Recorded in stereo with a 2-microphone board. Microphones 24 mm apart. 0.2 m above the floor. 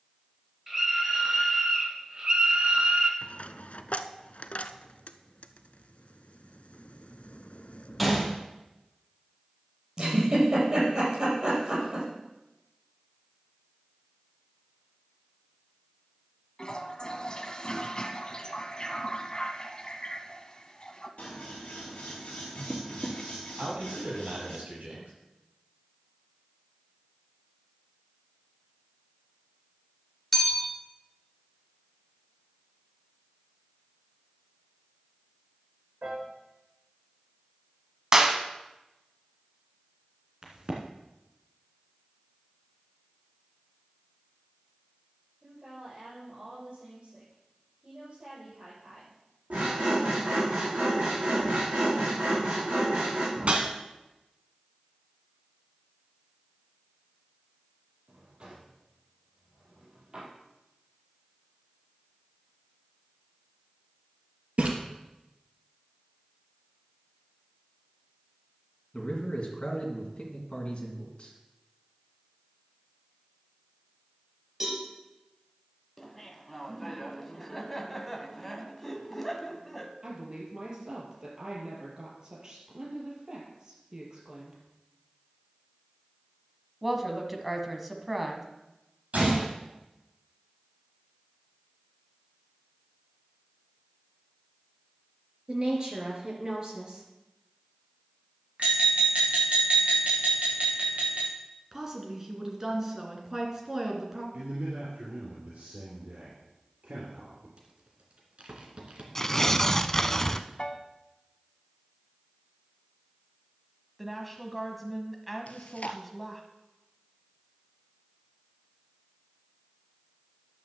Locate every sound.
0.7 s a scream: 15° right (ahead or behind), 3.5 m; by 3.1 s 50° right (ahead or behind), 2 m
3.2 s a dropped coin: 70° left (ahead or behind), 0.6 m
8.0 s a gunshot: 5° right (ahead or behind), 2.5 m
10.0 s a giggle: 30° right (ahead or behind), 6.5 m
16.6 s a toilet flushing: 35° left (ahead or behind), 1.1 m
21.2 s scissors: 55° left (ahead or behind), 3 m
23.6 s a man speaking: 75° right (ahead or behind), 6.5 m
30.3 s a bell: 10° left (ahead or behind), 2 m
36.0 s a piano: 80° right, 5.5 m
38.1 s a clap: 25° right (ahead or behind), 1.2 m
40.4 s a crack: 35° right (ahead or behind), 2.5 m
45.4 s a woman speaking: 35° right (ahead or behind), 6.5 m
49.5 s sawing: 70° right (ahead or behind), 6 m
53.4 s a whoosh: 50° right (ahead or behind), 1.5 m
58.1 s a drawer: 45° right (ahead or behind), 4 m
64.6 s a splash: 65° right (ahead or behind), 2.5 m
68.9 s a man speaking: 45° left (ahead or behind), 2.5 m
74.6 s a cowbell: 15° right (ahead or behind), 4.5 m
76.0 s laughter: 5° left (ahead or behind), 1.1 m
80.0 s a woman speaking: 30° right (ahead or behind), 4.5 m
86.8 s a woman speaking: 5° right (ahead or behind), 1.6 m
89.1 s a gunshot: 75° right (ahead or behind), 7 m
95.5 s a woman speaking: 35° right (ahead or behind), 3.5 m
98.6 s tapping: 55° right (ahead or behind), 5.5 m
101.7 s a woman speaking: 20° right (ahead or behind), 2.5 m
104.3 s a man speaking: 70° right (ahead or behind), 3.5 m
107.6 s a rattle: 50° right (ahead or behind), 2.5 m
109.2 s tearing paper: 20° left (ahead or behind), 0.6 m
110.6 s a piano: 40° left (ahead or behind), 0.6 m
114.0 s a woman speaking: centre (ahead or behind), 1.1 m
115.5 s chewing: 75° left (ahead or behind), 1.1 m